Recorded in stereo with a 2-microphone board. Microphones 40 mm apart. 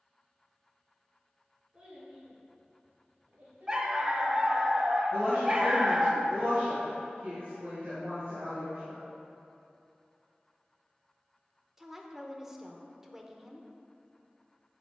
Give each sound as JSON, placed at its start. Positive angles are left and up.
{"t": 1.7, "sound": "a child speaking", "side_deg": -25, "distance_m": 2.0}
{"t": 3.7, "sound": "a dog barking", "side_deg": -25, "distance_m": 0.7}
{"t": 5.1, "sound": "a woman speaking", "side_deg": -65, "distance_m": 2.5}
{"t": 11.8, "sound": "a woman speaking", "side_deg": -10, "distance_m": 0.7}